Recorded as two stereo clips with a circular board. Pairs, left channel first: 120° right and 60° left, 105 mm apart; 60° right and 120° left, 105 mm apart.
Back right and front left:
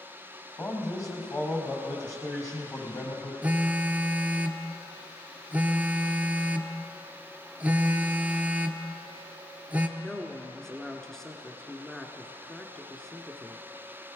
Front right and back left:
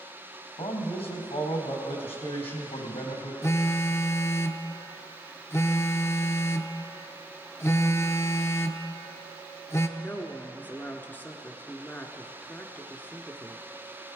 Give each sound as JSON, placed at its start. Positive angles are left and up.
{"t": 0.6, "sound": "a man speaking", "azimuth_deg": -60, "distance_m": 3.5}
{"t": 3.4, "sound": "a phone buzzing", "azimuth_deg": -10, "distance_m": 0.7}
{"t": 10.0, "sound": "a woman speaking", "azimuth_deg": -45, "distance_m": 1.2}